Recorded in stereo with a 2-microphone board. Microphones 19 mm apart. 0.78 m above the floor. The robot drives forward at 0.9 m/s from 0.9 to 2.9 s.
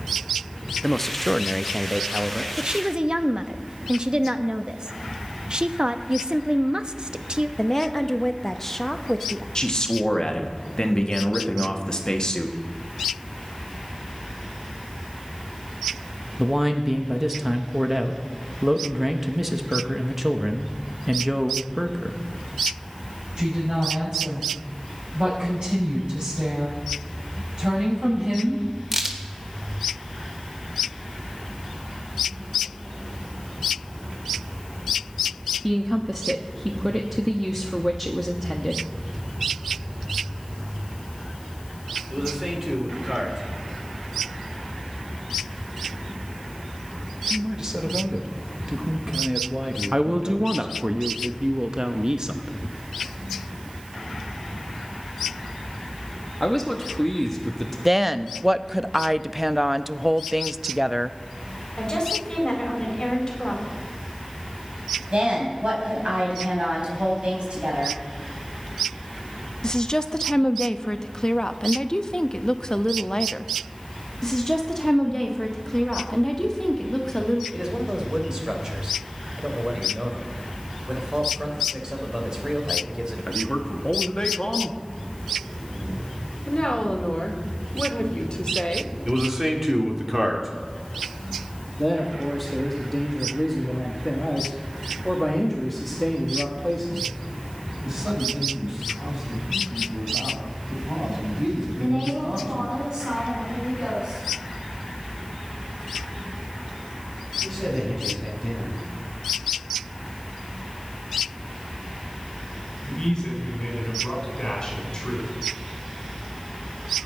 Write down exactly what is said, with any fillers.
The most extraordinary candidate, however. But she was a young mother, and she did not know this. She thought you simply must stick to you. The man underwent that shock with the... She swore at him, then began ripping off the spacesuit. The wine being by this time poured out, Lowton drank to Missus Perker and the children, and Joe Perker. She did not answer, but continued to stare, turning from him He encompassed it. He put it to the use for which it was intended. It was the same too with the cards. You might have said about it. To whom can I oblige you? I will do one up for you if you will tell me something. I was much pleased with the... Then, what could I depend on to hold things together? I just simply met her on an errand to Rome. Then, what could I depend on to hold things together? This is just the time of day for it to clear up, and I do think it looks a little lighter. This is just the time of day for it to clear up, and I do think it looks a little... It is one of those wooden structures. I don't know whether you know them. When a false front sticks up above its real height, it gives it... Have you heard from home today, Tom? Now, Eleanor, what have you to say? It was the same too with the cards. Then, of course, there is the danger of losing them on thin ice, or by injuries sustained in rough places. The sudden entrance caused the people to pause and breathe. The name will follow the song of the Holy Ghost. She said they hit you at dinner. Easily made an abrupt dash of the truth.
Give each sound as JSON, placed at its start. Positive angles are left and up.
{"t": 0.8, "sound": "a man speaking", "side_deg": 10, "distance_m": 0.8}
{"t": 2.6, "sound": "a woman speaking", "side_deg": -50, "distance_m": 0.9}
{"t": 7.6, "sound": "a woman speaking", "side_deg": 20, "distance_m": 0.8}
{"t": 9.6, "sound": "a man speaking", "side_deg": 45, "distance_m": 1.5}
{"t": 16.4, "sound": "a man speaking", "side_deg": -10, "distance_m": 1.0}
{"t": 23.4, "sound": "a woman speaking", "side_deg": -60, "distance_m": 5.0}
{"t": 28.9, "sound": "a crack", "side_deg": -25, "distance_m": 2.0}
{"t": 35.6, "sound": "a woman speaking", "side_deg": -10, "distance_m": 0.8}
{"t": 42.1, "sound": "a man speaking", "side_deg": -20, "distance_m": 3.0}
{"t": 47.3, "sound": "a man speaking", "side_deg": -30, "distance_m": 1.2}
{"t": 49.9, "sound": "a woman speaking", "side_deg": -40, "distance_m": 0.8}
{"t": 56.4, "sound": "a man speaking", "side_deg": 10, "distance_m": 1.2}
{"t": 57.9, "sound": "a woman speaking", "side_deg": -15, "distance_m": 0.5}
{"t": 61.8, "sound": "a woman speaking", "side_deg": 45, "distance_m": 4.0}
{"t": 65.1, "sound": "a woman speaking", "side_deg": -65, "distance_m": 4.0}
{"t": 69.6, "sound": "a woman speaking", "side_deg": 40, "distance_m": 0.7}
{"t": 74.2, "sound": "a woman speaking", "side_deg": 20, "distance_m": 1.3}
{"t": 77.5, "sound": "a man speaking", "side_deg": -35, "distance_m": 2.5}
{"t": 83.3, "sound": "a man speaking", "side_deg": 50, "distance_m": 1.3}
{"t": 86.5, "sound": "a woman speaking", "side_deg": 55, "distance_m": 2.0}
{"t": 89.0, "sound": "a man speaking", "side_deg": -15, "distance_m": 2.5}
{"t": 91.8, "sound": "a man speaking", "side_deg": 10, "distance_m": 1.7}
{"t": 97.8, "sound": "a man speaking", "side_deg": -40, "distance_m": 5.5}
{"t": 101.7, "sound": "a woman speaking", "side_deg": -35, "distance_m": 7.0}
{"t": 107.4, "sound": "a man speaking", "side_deg": -5, "distance_m": 5.5}
{"t": 112.8, "sound": "a man speaking", "side_deg": 40, "distance_m": 5.5}